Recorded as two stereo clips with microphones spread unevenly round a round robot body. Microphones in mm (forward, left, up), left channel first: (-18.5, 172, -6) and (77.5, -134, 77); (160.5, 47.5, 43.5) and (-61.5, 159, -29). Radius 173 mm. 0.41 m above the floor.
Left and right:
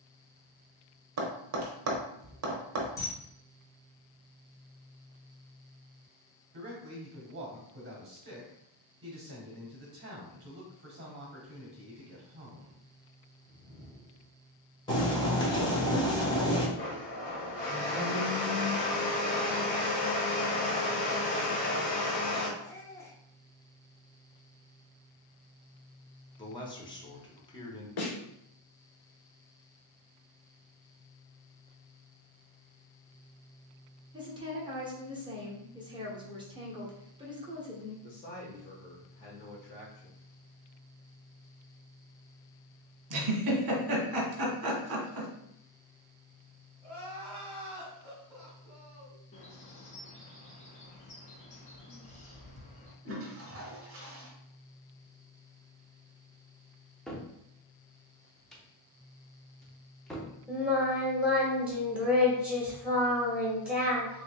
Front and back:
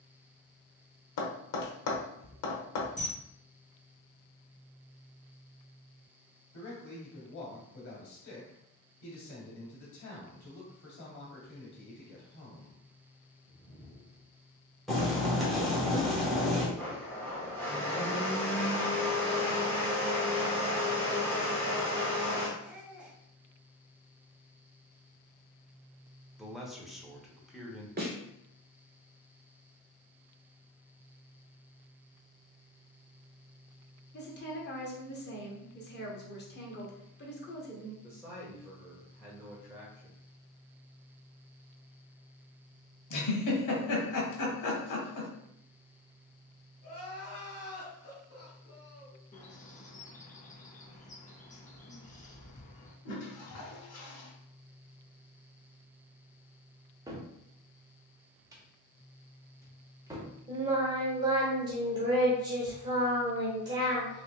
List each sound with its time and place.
1.2 s tapping: 30° right, 1.0 m
3.0 s a camera shutter: 40° left, 1.8 m
6.5 s a man speaking: 20° right, 1.7 m
13.4 s a whoosh: 30° right, 1.9 m
14.9 s boiling: 95° left, 1.2 m
16.8 s a blender: 70° left, 1.7 m
22.6 s a squeak: 125° left, 0.8 m
26.4 s a man speaking: 100° left, 0.9 m
28.0 s a snare drum: 100° left, 1.8 m
34.1 s a woman speaking: 15° left, 1.2 m
38.0 s a man speaking: 95° left, 1.2 m
43.1 s a giggle: 40° right, 1.1 m
46.8 s crying: 10° left, 1.9 m
49.3 s a bird: 35° left, 1.0 m
53.0 s a toilet flushing: 20° right, 1.4 m
57.1 s a cupboard door: 170° left, 0.5 m
60.5 s singing: straight behind, 1.0 m